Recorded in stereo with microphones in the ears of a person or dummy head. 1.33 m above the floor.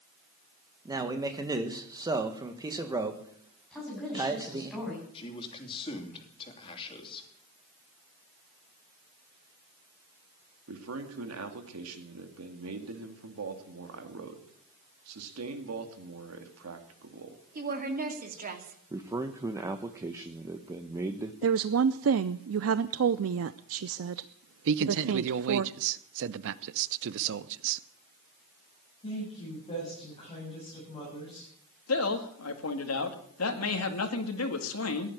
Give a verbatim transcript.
Now we make a noose, so, from a piece of rope, Tells a good tie it to the story. She was consumed to ashes. Referring to an application that had been made to him from Baltimore, I wrote, sustain Baltimore if practicable. He wore her nurse's dress. Referring to an application that had been made to... There is one thing you haven't told me yet, she said. Be content with your wages, said the Baptist to the soldiers. Thank you, best and kindest of mothers. Still, I pointed out, that may have nothing to do with Swain.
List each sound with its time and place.
0.8 s a man speaking: 20° right (ahead or behind), 1.7 m
3.7 s a woman speaking: 5° left (ahead or behind), 8.5 m
5.2 s a man speaking: 35° left (ahead or behind), 3 m
10.7 s a man speaking: 85° right, 2 m
17.6 s a woman speaking: 50° right (ahead or behind), 2.5 m
18.9 s a man speaking: 15° right (ahead or behind), 0.9 m
21.4 s a woman speaking: 70° right (ahead or behind), 0.6 m
24.7 s a man speaking: 65° right (ahead or behind), 0.8 m
29.0 s a woman speaking: 25° left (ahead or behind), 8 m
31.9 s a man speaking: 75° left (ahead or behind), 2 m